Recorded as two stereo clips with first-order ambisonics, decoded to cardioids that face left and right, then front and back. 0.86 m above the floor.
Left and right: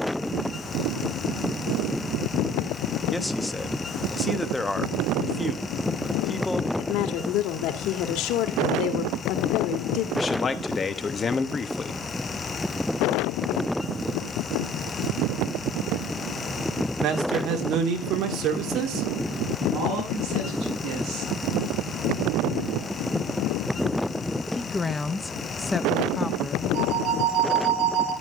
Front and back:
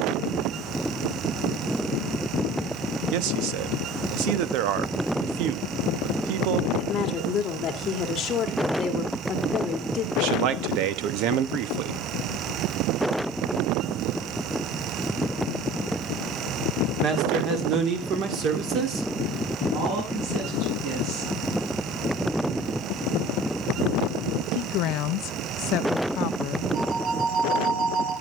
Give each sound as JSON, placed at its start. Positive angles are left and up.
{"t": 3.1, "sound": "a man speaking", "azimuth_deg": 175, "distance_m": 0.8}
{"t": 6.8, "sound": "a woman speaking", "azimuth_deg": 60, "distance_m": 2.0}
{"t": 10.2, "sound": "a man speaking", "azimuth_deg": 160, "distance_m": 0.9}
{"t": 17.0, "sound": "a man speaking", "azimuth_deg": -135, "distance_m": 2.5}
{"t": 19.7, "sound": "a woman speaking", "azimuth_deg": -140, "distance_m": 10.0}
{"t": 24.5, "sound": "a woman speaking", "azimuth_deg": 10, "distance_m": 0.5}
{"t": 26.7, "sound": "a phone ringing", "azimuth_deg": -125, "distance_m": 7.5}